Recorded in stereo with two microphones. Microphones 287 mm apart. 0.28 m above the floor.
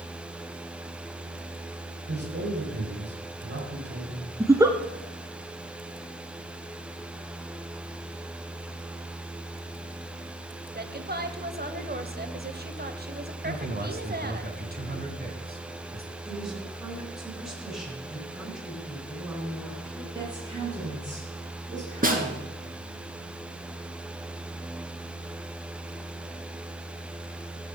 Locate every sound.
2.1 s a man speaking: 35° right (ahead or behind), 4.5 m
4.4 s a giggle: 10° right (ahead or behind), 0.9 m
10.8 s a woman speaking: 35° right (ahead or behind), 1.1 m
13.4 s a man speaking: 35° right (ahead or behind), 2 m
16.2 s a woman speaking: centre (ahead or behind), 3.5 m
20.1 s a woman speaking: 15° right (ahead or behind), 6.5 m
22.0 s a snare drum: 30° right (ahead or behind), 1.6 m